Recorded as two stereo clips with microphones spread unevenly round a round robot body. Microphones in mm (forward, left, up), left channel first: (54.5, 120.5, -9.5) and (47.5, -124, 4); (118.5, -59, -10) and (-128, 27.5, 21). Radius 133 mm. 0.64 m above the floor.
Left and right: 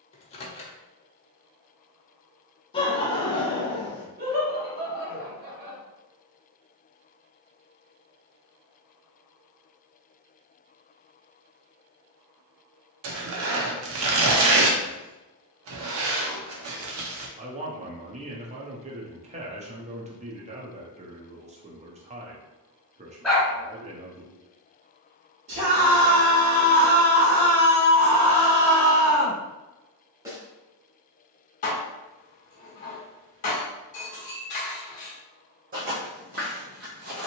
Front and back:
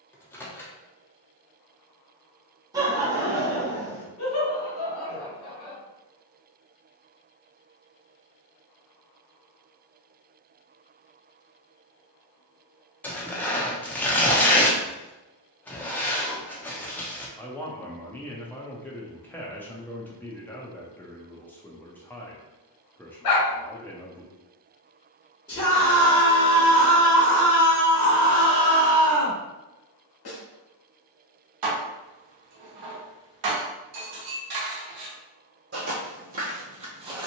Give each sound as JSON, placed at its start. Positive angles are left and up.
{"t": 0.1, "sound": "a microwave", "azimuth_deg": 50, "distance_m": 0.6}
{"t": 2.7, "sound": "laughter", "azimuth_deg": 85, "distance_m": 0.7}
{"t": 4.2, "sound": "laughter", "azimuth_deg": -40, "distance_m": 1.6}
{"t": 13.0, "sound": "tearing paper", "azimuth_deg": -95, "distance_m": 0.6}
{"t": 17.4, "sound": "a man speaking", "azimuth_deg": -75, "distance_m": 0.5}
{"t": 23.2, "sound": "a dog barking", "azimuth_deg": -5, "distance_m": 1.4}
{"t": 25.5, "sound": "a scream", "azimuth_deg": -85, "distance_m": 1.8}
{"t": 30.2, "sound": "a snare drum", "azimuth_deg": -15, "distance_m": 1.3}
{"t": 31.6, "sound": "dishes clattering", "azimuth_deg": 150, "distance_m": 0.9}
{"t": 35.7, "sound": "footsteps", "azimuth_deg": -150, "distance_m": 1.7}